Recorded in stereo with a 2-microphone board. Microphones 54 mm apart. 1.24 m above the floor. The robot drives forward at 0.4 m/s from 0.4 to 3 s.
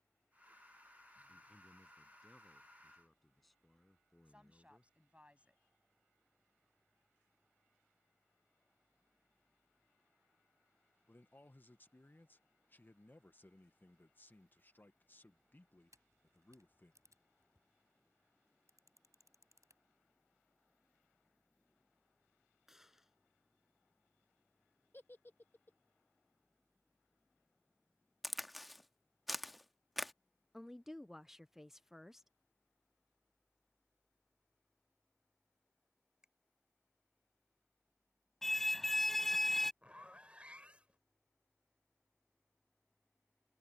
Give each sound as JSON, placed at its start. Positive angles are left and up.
{"t": 1.3, "sound": "a man speaking", "side_deg": 5}
{"t": 4.2, "sound": "a woman speaking", "side_deg": -25}
{"t": 11.1, "sound": "a man speaking", "side_deg": 40}
{"t": 15.9, "sound": "a camera shutter", "side_deg": -85}
{"t": 22.7, "sound": "a gunshot", "side_deg": -5}
{"t": 24.9, "sound": "a giggle", "side_deg": 45}
{"t": 28.2, "sound": "a crack", "side_deg": 0}
{"t": 30.5, "sound": "a woman speaking", "side_deg": -5}
{"t": 36.2, "sound": "a finger snap", "side_deg": -15}
{"t": 38.4, "sound": "a car horn", "side_deg": 5}
{"t": 39.8, "sound": "a zipper", "side_deg": -25}